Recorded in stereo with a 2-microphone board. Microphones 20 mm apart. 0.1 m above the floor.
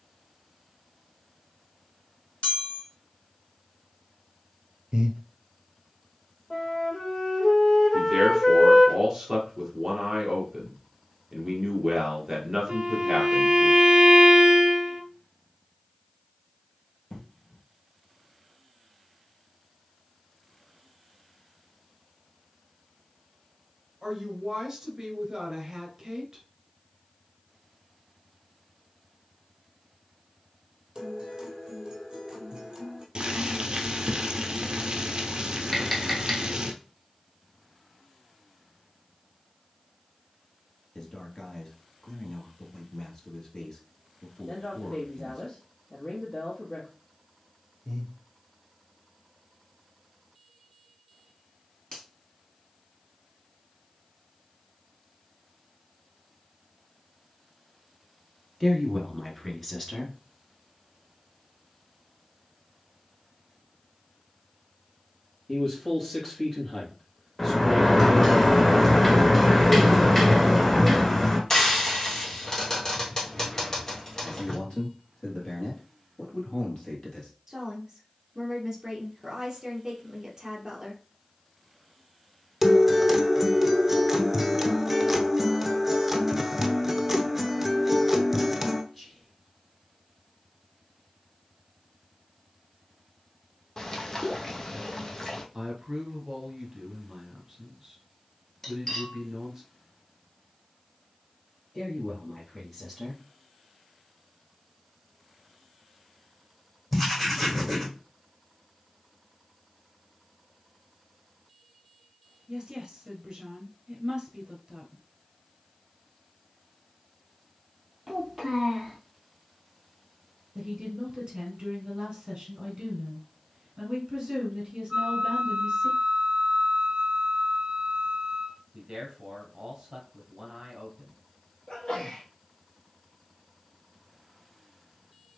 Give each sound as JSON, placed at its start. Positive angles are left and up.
{"t": 2.4, "sound": "a chime", "side_deg": 80, "distance_m": 2.0}
{"t": 4.9, "sound": "breathing", "side_deg": -45, "distance_m": 0.5}
{"t": 6.5, "sound": "a flute", "side_deg": 45, "distance_m": 2.5}
{"t": 7.9, "sound": "a man speaking", "side_deg": -10, "distance_m": 1.9}
{"t": 12.7, "sound": "a violin", "side_deg": -50, "distance_m": 1.1}
{"t": 17.1, "sound": "an explosion", "side_deg": 40, "distance_m": 1.9}
{"t": 24.0, "sound": "a woman speaking", "side_deg": -20, "distance_m": 1.5}
{"t": 30.9, "sound": "a guitar", "side_deg": -25, "distance_m": 1.4}
{"t": 33.1, "sound": "boiling", "side_deg": -40, "distance_m": 0.9}
{"t": 35.7, "sound": "tapping", "side_deg": 10, "distance_m": 1.0}
{"t": 41.0, "sound": "a man speaking", "side_deg": 35, "distance_m": 1.6}
{"t": 44.5, "sound": "a woman speaking", "side_deg": 50, "distance_m": 1.8}
{"t": 47.9, "sound": "breathing", "side_deg": 30, "distance_m": 2.0}
{"t": 51.9, "sound": "a finger snap", "side_deg": 55, "distance_m": 2.5}
{"t": 58.6, "sound": "a woman speaking", "side_deg": 15, "distance_m": 1.2}
{"t": 65.5, "sound": "a man speaking", "side_deg": 15, "distance_m": 2.5}
{"t": 67.4, "sound": "a sliding door", "side_deg": 15, "distance_m": 1.5}
{"t": 71.5, "sound": "frying", "side_deg": 35, "distance_m": 1.8}
{"t": 74.2, "sound": "a man speaking", "side_deg": 40, "distance_m": 2.5}
{"t": 77.5, "sound": "a woman speaking", "side_deg": -15, "distance_m": 1.8}
{"t": 82.6, "sound": "a guitar", "side_deg": -10, "distance_m": 0.6}
{"t": 88.9, "sound": "whispering", "side_deg": 15, "distance_m": 3.5}
{"t": 93.8, "sound": "a bird", "side_deg": 30, "distance_m": 1.1}
{"t": 95.5, "sound": "a man speaking", "side_deg": -25, "distance_m": 1.4}
{"t": 98.6, "sound": "cutlery clinking", "side_deg": 25, "distance_m": 1.0}
{"t": 101.7, "sound": "a woman speaking", "side_deg": 15, "distance_m": 1.8}
{"t": 106.9, "sound": "writing", "side_deg": 15, "distance_m": 3.0}
{"t": 112.5, "sound": "a woman speaking", "side_deg": -30, "distance_m": 1.4}
{"t": 118.1, "sound": "a child speaking", "side_deg": -10, "distance_m": 2.5}
{"t": 120.5, "sound": "a woman speaking", "side_deg": -35, "distance_m": 2.5}
{"t": 124.9, "sound": "a flute", "side_deg": -60, "distance_m": 0.5}
{"t": 128.7, "sound": "a man speaking", "side_deg": -35, "distance_m": 2.5}
{"t": 131.7, "sound": "a sneeze", "side_deg": 45, "distance_m": 2.0}